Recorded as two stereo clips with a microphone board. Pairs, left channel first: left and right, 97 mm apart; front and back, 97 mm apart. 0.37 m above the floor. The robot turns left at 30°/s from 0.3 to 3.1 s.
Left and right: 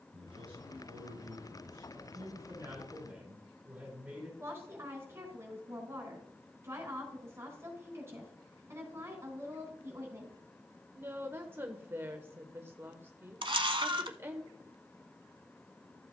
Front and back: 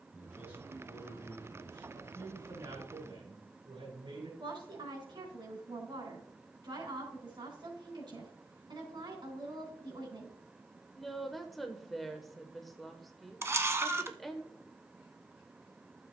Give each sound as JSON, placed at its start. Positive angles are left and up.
{"t": 0.1, "sound": "a man speaking", "azimuth_deg": -105, "distance_m": 4.5}
{"t": 1.9, "sound": "a man speaking", "azimuth_deg": -130, "distance_m": 5.0}
{"t": 4.4, "sound": "a woman speaking", "azimuth_deg": -150, "distance_m": 4.5}
{"t": 10.9, "sound": "a woman speaking", "azimuth_deg": -90, "distance_m": 0.9}
{"t": 13.4, "sound": "a camera shutter", "azimuth_deg": -120, "distance_m": 0.7}